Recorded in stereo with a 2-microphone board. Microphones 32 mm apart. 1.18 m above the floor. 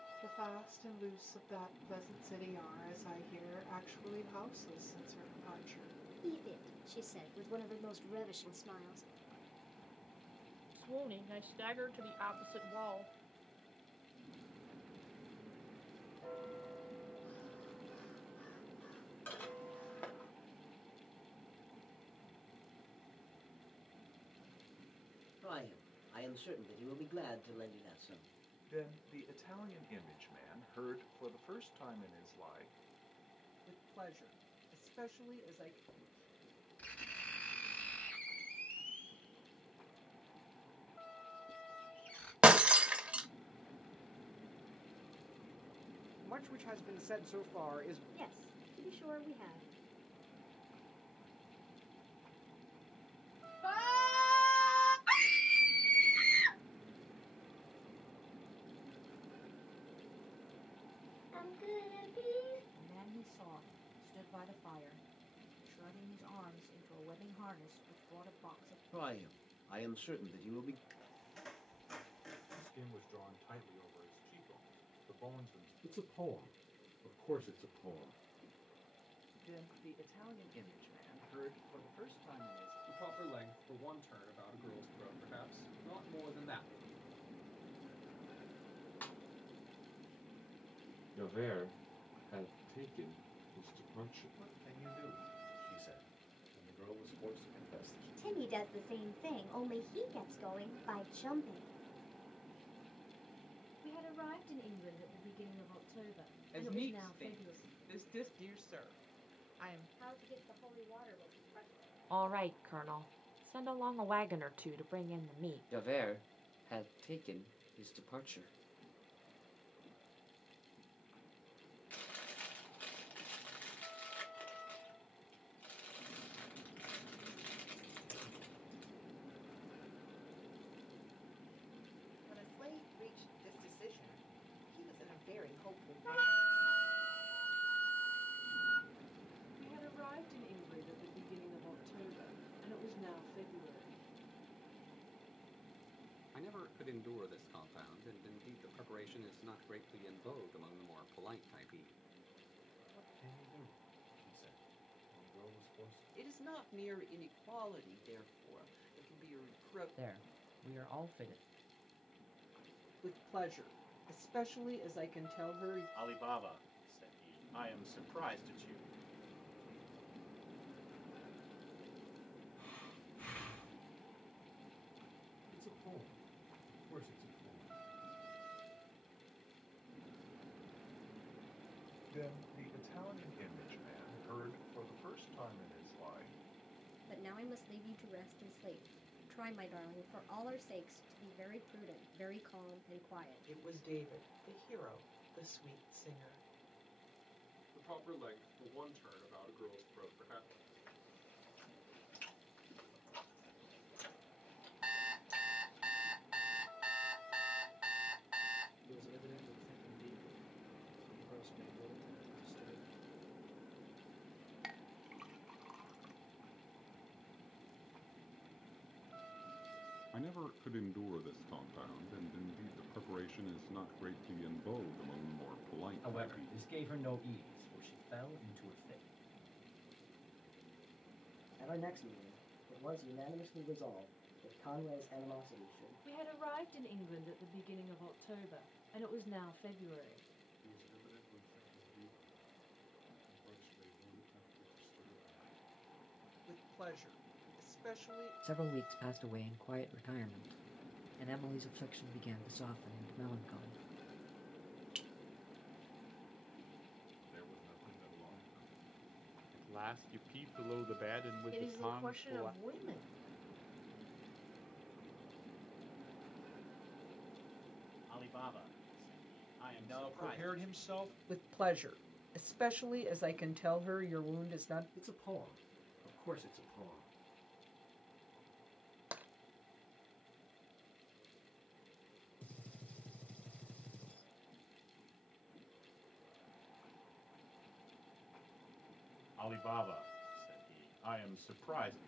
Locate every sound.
0.2 s a woman speaking: 80° left, 2 m
6.2 s a woman speaking: centre (ahead or behind), 0.9 m
10.8 s a woman speaking: 65° right (ahead or behind), 0.6 m
16.2 s a bell: 75° left (ahead or behind), 2.5 m
19.3 s dishes clattering: 85° left, 1.6 m
25.4 s a man speaking: 70° left (ahead or behind), 2.5 m
28.7 s a man speaking: 25° left (ahead or behind), 1.3 m
33.7 s a woman speaking: 10° left (ahead or behind), 0.8 m
35.9 s writing: 70° left (ahead or behind), 2 m
42.4 s breaking glass: 40° right (ahead or behind), 0.9 m
46.2 s a man speaking: 30° right (ahead or behind), 0.6 m
48.1 s a woman speaking: 35° right (ahead or behind), 0.6 m
53.6 s a shout: 70° left (ahead or behind), 2 m
55.1 s a scream: 35° left (ahead or behind), 2 m
61.3 s singing: 45° left (ahead or behind), 0.6 m
62.7 s a woman speaking: 20° left (ahead or behind), 0.9 m
68.9 s a man speaking: 50° left (ahead or behind), 1.0 m
70.9 s a squeak: 10° left (ahead or behind), 0.8 m
72.6 s a man speaking: 75° left (ahead or behind), 2 m
75.8 s a man speaking: 60° left (ahead or behind), 1.4 m
79.4 s a man speaking: 80° left, 1.6 m
82.9 s a man speaking: 75° left (ahead or behind), 2.0 m
89.0 s a snare drum: 70° left (ahead or behind), 0.8 m
91.2 s a man speaking: 75° left (ahead or behind), 1.5 m
94.4 s a man speaking: 75° left (ahead or behind), 2.5 m
98.2 s a woman speaking: 35° left (ahead or behind), 2.0 m
103.8 s a woman speaking: 90° left, 1.5 m
106.5 s a woman speaking: 55° left (ahead or behind), 1.1 m
108.4 s a woman speaking: 25° right (ahead or behind), 0.7 m
110.0 s a woman speaking: 65° left (ahead or behind), 1.7 m
112.1 s a woman speaking: 60° right (ahead or behind), 0.6 m
115.7 s a man speaking: 50° left (ahead or behind), 1.0 m
121.9 s chewing: 70° left (ahead or behind), 1.5 m
128.1 s a finger snap: 75° left (ahead or behind), 1.9 m
132.3 s a woman speaking: 55° left (ahead or behind), 2 m
136.1 s a flute: 80° left, 0.6 m
139.6 s a woman speaking: 20° left (ahead or behind), 1.3 m
146.3 s a man speaking: 10° left (ahead or behind), 0.9 m
152.9 s a man speaking: 80° left, 2 m
156.2 s a woman speaking: 35° left (ahead or behind), 1.3 m
160.0 s a man speaking: 65° right (ahead or behind), 0.6 m
163.0 s a woman speaking: 15° left (ahead or behind), 0.9 m
165.9 s a man speaking: 25° left (ahead or behind), 1.5 m
172.6 s breathing: 70° left (ahead or behind), 1.9 m
175.5 s a man speaking: 70° left (ahead or behind), 2 m
182.1 s a man speaking: 90° left, 2.5 m
187.1 s a woman speaking: 5° right (ahead or behind), 0.8 m
193.5 s a woman speaking: 85° left, 2.5 m
197.7 s a man speaking: 40° left (ahead or behind), 2.5 m
200.5 s chewing: 80° left, 1.9 m
204.8 s an alarm clock: 35° right (ahead or behind), 0.7 m
208.9 s a man speaking: 30° left (ahead or behind), 1.4 m
214.6 s a clink: 15° right (ahead or behind), 0.6 m
220.1 s a man speaking: 25° left (ahead or behind), 0.5 m
226.0 s a man speaking: 80° left, 2.5 m
231.6 s a man speaking: 60° left (ahead or behind), 2.0 m
236.1 s a woman speaking: 80° left, 1.0 m
240.6 s a man speaking: 80° left, 2.5 m
246.5 s a woman speaking: 10° right (ahead or behind), 0.8 m
248.4 s a man speaking: 50° left (ahead or behind), 0.7 m
254.9 s a clink: 20° right (ahead or behind), 0.7 m
257.2 s a man speaking: 70° left (ahead or behind), 2.0 m
259.5 s a man speaking: 50° right (ahead or behind), 0.6 m
261.5 s a woman speaking: 30° right (ahead or behind), 1.2 m
268.1 s a man speaking: 35° left (ahead or behind), 1.0 m
269.7 s a man speaking: 10° right (ahead or behind), 1.2 m
271.3 s a woman speaking: 45° right (ahead or behind), 0.6 m
274.9 s a man speaking: 75° left (ahead or behind), 2.5 m
279.1 s tapping: 75° right (ahead or behind), 0.5 m
282.4 s a gunshot: 60° left (ahead or behind), 1.0 m
289.4 s a man speaking: 75° left (ahead or behind), 1.2 m